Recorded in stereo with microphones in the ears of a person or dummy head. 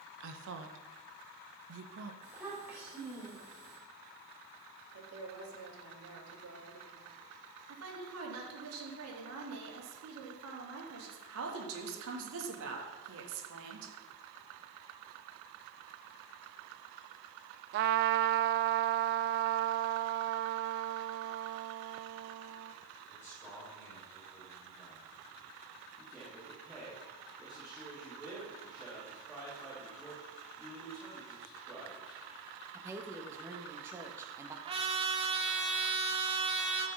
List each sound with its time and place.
0.2 s a woman speaking: 75° right (ahead or behind), 1.4 m
2.2 s a child speaking: 15° right (ahead or behind), 4.5 m
4.9 s a woman speaking: 80° right, 3 m
7.7 s a woman speaking: 85° right, 3.5 m
11.3 s a woman speaking: 75° right (ahead or behind), 3 m
17.7 s a trumpet: 50° right (ahead or behind), 0.5 m
23.1 s a man speaking: 10° left (ahead or behind), 6.5 m
26.0 s a man speaking: 10° right (ahead or behind), 3.5 m
32.7 s a woman speaking: 15° right (ahead or behind), 1.6 m
34.6 s a trumpet: 35° right (ahead or behind), 1.5 m